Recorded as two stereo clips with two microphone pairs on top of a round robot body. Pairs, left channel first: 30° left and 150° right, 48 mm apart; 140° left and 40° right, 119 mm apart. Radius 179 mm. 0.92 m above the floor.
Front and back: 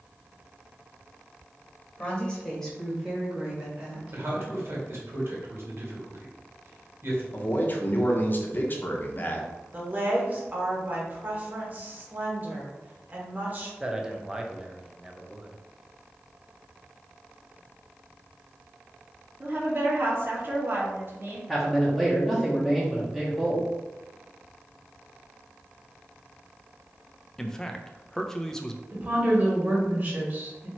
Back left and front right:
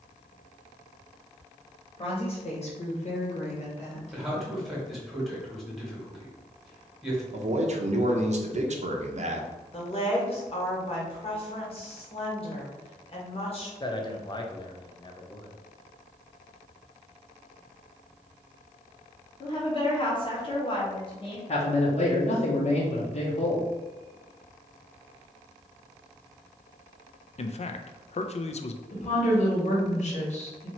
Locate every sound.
2.0 s a woman speaking: 95° left, 1.2 m; by 4.2 s 160° left, 1.6 m
4.1 s a man speaking: 130° right, 1.9 m
7.3 s a man speaking: 20° right, 0.8 m
9.7 s a woman speaking: 170° left, 1.8 m
13.8 s a man speaking: 160° left, 0.9 m
19.4 s a woman speaking: straight behind, 1.5 m
21.5 s a man speaking: 130° left, 1.0 m
27.4 s a man speaking: 115° left, 0.5 m
28.9 s a woman speaking: 160° left, 1.7 m